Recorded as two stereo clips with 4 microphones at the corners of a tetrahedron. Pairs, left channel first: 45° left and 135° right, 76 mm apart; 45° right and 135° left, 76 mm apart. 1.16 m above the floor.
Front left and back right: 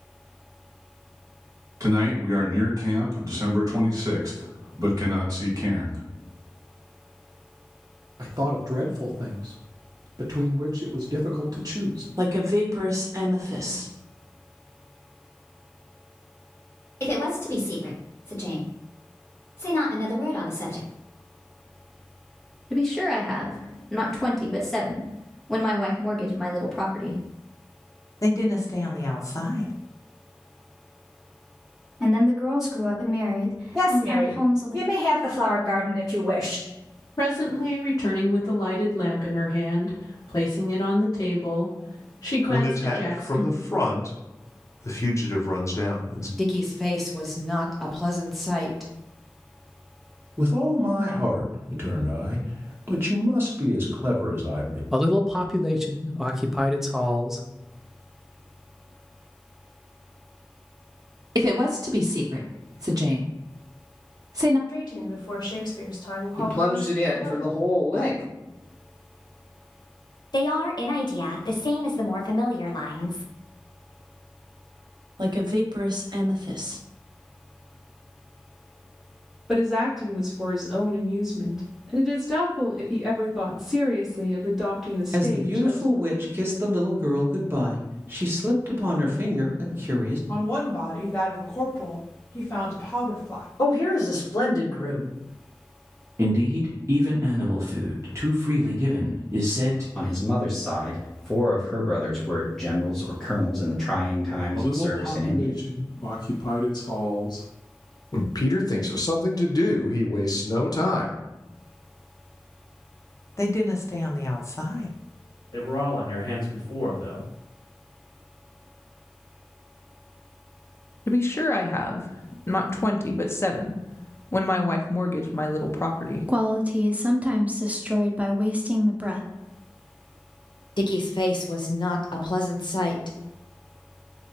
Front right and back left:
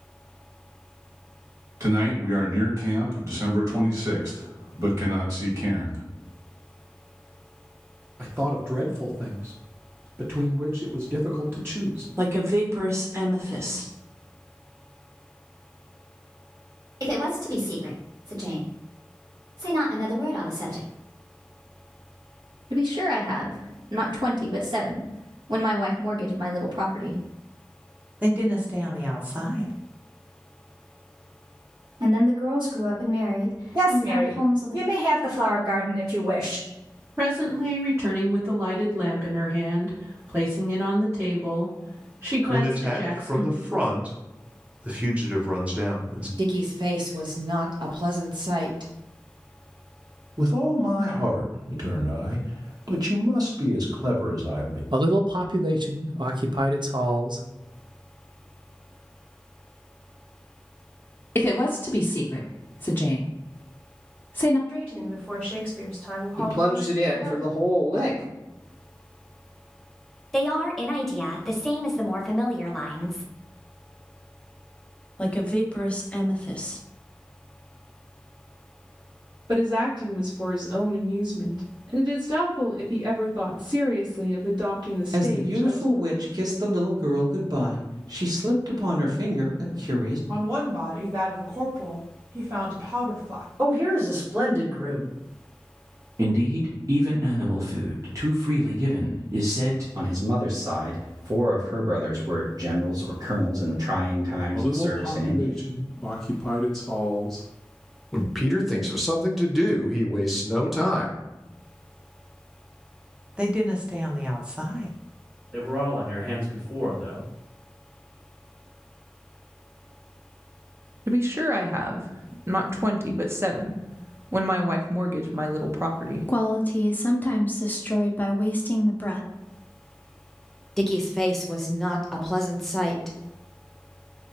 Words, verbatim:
Tonight we are near camp, December twenty-sixth, but cannot see Karen. I thought of dreadful things, between which it was difficult to choose. Like a vaporous amethyst. If it was to be secret, said Jane, say not another word on the subject. To be sure I have, not twenty, but seven, when my wife mortgaged my little property. They didn't stay on the outside. And then the girls grew up and married. Yes, Mary, homes you may have the flower garden if you wish. Presently, returning with the lighted lamp in her hand, placing it on the table, she glanced at Jackson. From the front, the fugitive runs down. Dicky's face was not a pleasant sight. With all my heart, returned I, but you must be as clever as I am. A little population occupied its halls. If it was to be secret, said Jane, say not Drayton before Shakespeare's time. He plunged it in for the whole length. They are, in idea, the same as the more familiar lines. Like a vaporous amethyst. But his acting was for his own amusement, and it is doubtful if he ever thought seriously of adopting the stage. As the beautiful witch kissed the little girl goodbye, she slipped upon her finger a curious... On one body, that of a corporal, he found powder flax. Oh, here is a splendid group. Indeed, even animal food, too freely given, is said... On his mother's side, four of her brothers were generals or colonels in the trying times of service in India. Occupied its halls. When Peter thinks of something to do, he wastes no time. They didn't stay on the outside. They were all in their hands before, though. To be sure I have, not twenty, but seven, when my wife mortgaged my little property. Quality is sometimes destroyed by wasting the breath. Dicky's face was not a pleasant sight.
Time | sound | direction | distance
1.8 | a man speaking | straight behind | 1.4 m
8.2 | a man speaking | 170° right | 0.7 m
12.2 | a woman speaking | 175° right | 1.0 m
17.0 | a woman speaking | 100° left | 1.9 m
22.7 | a woman speaking | 130° left | 1.3 m
28.2 | a woman speaking | 70° left | 0.9 m
32.0 | a woman speaking | 140° left | 2.0 m
33.8 | a woman speaking | 125° left | 1.4 m
37.2 | a woman speaking | 85° left | 1.2 m
42.5 | a man speaking | 70° left | 0.8 m
46.4 | a woman speaking | 135° left | 0.8 m
50.4 | a man speaking | 165° left | 1.1 m
54.9 | a man speaking | 140° left | 0.5 m
61.4 | a woman speaking | 105° right | 0.5 m
64.7 | a woman speaking | 70° left | 1.7 m
66.4 | a man speaking | 120° left | 1.6 m
70.3 | a woman speaking | 40° left | 0.9 m
75.2 | a woman speaking | 120° right | 0.7 m
79.5 | a woman speaking | 135° left | 1.9 m
85.1 | a woman speaking | 165° left | 1.0 m
90.3 | a woman speaking | 105° left | 1.0 m
93.6 | a woman speaking | 80° left | 1.6 m
96.2 | a man speaking | 175° left | 0.8 m
100.0 | a man speaking | 130° left | 1.0 m
104.5 | a man speaking | 40° left | 1.4 m
108.1 | a man speaking | 45° left | 0.8 m
113.4 | a woman speaking | 65° left | 0.6 m
115.5 | a man speaking | 60° left | 1.7 m
121.1 | a woman speaking | 90° left | 0.5 m
126.3 | a woman speaking | 80° right | 0.5 m
130.8 | a woman speaking | 40° left | 0.7 m